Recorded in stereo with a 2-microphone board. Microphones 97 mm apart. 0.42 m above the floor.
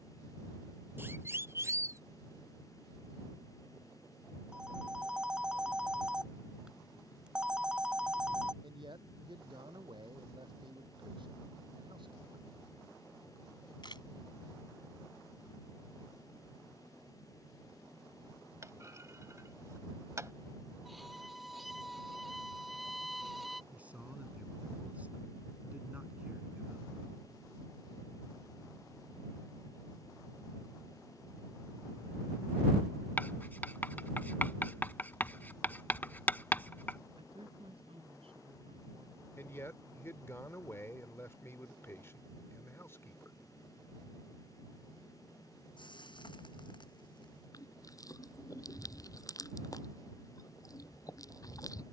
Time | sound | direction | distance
1.0 | a siren | 25° right (ahead or behind) | ?
4.5 | a phone ringing | 10° right (ahead or behind) | ?
8.6 | a man speaking | 55° right (ahead or behind) | ?
13.8 | a camera shutter | 50° left (ahead or behind) | ?
18.6 | a clunk | 35° right (ahead or behind) | ?
20.9 | a violin | centre (ahead or behind) | ?
23.7 | a man speaking | 15° right (ahead or behind) | ?
33.2 | writing | 20° left (ahead or behind) | ?
37.2 | a woman speaking | 75° right (ahead or behind) | ?
39.4 | a man speaking | 30° left (ahead or behind) | ?
45.8 | frying | 55° left (ahead or behind) | ?
47.5 | crushing | 35° left (ahead or behind) | ?